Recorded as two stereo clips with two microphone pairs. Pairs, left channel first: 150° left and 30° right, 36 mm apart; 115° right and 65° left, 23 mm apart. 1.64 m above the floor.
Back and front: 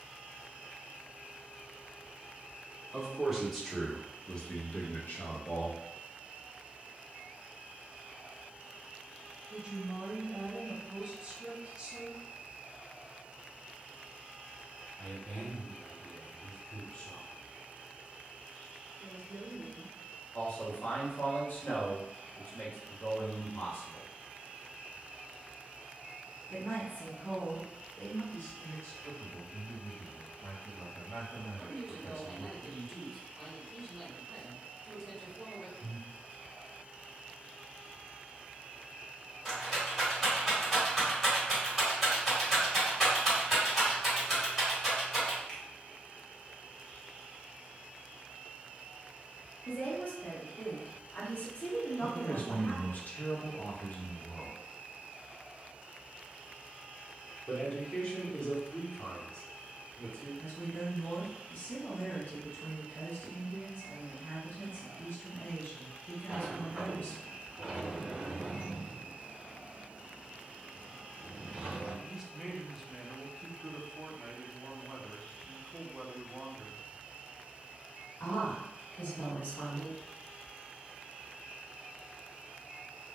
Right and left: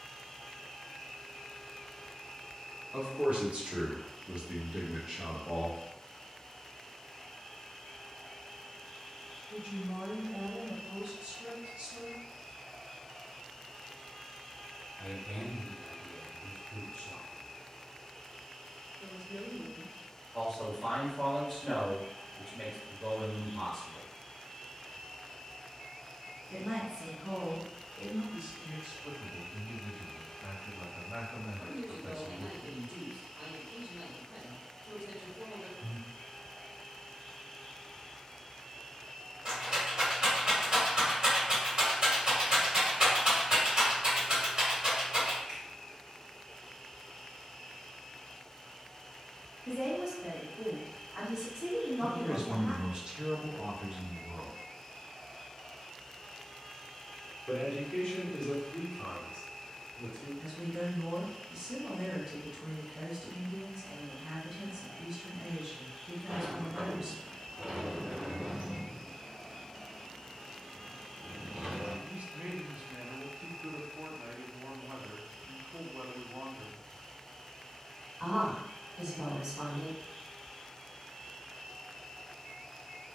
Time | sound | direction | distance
2.9 | a man speaking | 55° left | 1.2 m
9.5 | a woman speaking | 45° left | 1.1 m
15.0 | a man speaking | 145° right | 1.0 m
19.0 | a woman speaking | 35° right | 0.7 m
20.3 | a man speaking | 155° left | 1.0 m
26.5 | a woman speaking | 140° left | 1.3 m
28.3 | a man speaking | 150° left | 1.0 m
31.6 | a man speaking | 70° left | 0.9 m
35.8 | breathing | 130° left | 1.0 m
39.5 | a rattle | 80° left | 1.5 m
45.5 | a finger snap | 100° left | 1.0 m
49.7 | a woman speaking | 130° left | 1.0 m
52.0 | a man speaking | 115° left | 0.7 m
57.5 | a man speaking | 170° right | 0.8 m
60.4 | a woman speaking | 125° left | 1.4 m
66.3 | a sliding door | 30° left | 0.7 m
72.0 | a man speaking | 55° left | 0.6 m
78.2 | a woman speaking | 135° left | 1.3 m